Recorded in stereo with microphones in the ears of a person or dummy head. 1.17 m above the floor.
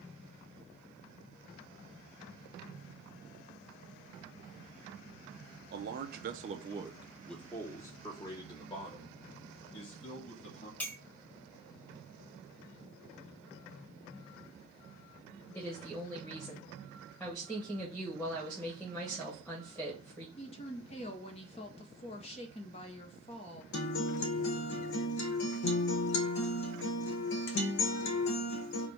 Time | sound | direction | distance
5.7 | a man speaking | 45° right (ahead or behind) | 0.7 m
10.8 | a clink | 10° left (ahead or behind) | 0.5 m
15.6 | a woman speaking | 5° left (ahead or behind) | 1.1 m
20.4 | a woman speaking | 30° left (ahead or behind) | 0.6 m
23.7 | a guitar | 70° left (ahead or behind) | 0.9 m